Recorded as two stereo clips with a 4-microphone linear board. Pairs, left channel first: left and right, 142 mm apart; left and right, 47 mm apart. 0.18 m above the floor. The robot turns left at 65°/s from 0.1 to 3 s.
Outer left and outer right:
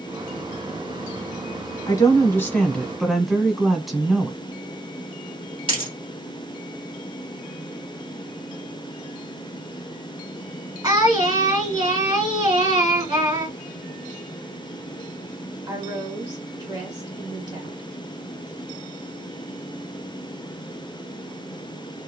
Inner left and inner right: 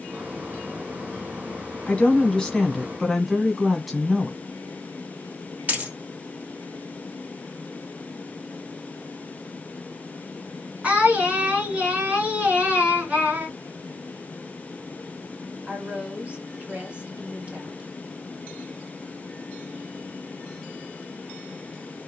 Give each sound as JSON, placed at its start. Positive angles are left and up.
{"t": 1.9, "sound": "a woman speaking", "side_deg": 25, "distance_m": 1.1}
{"t": 5.7, "sound": "a dropped coin", "side_deg": -40, "distance_m": 1.5}
{"t": 10.8, "sound": "singing", "side_deg": -30, "distance_m": 2.5}
{"t": 15.7, "sound": "a woman speaking", "side_deg": -30, "distance_m": 2.0}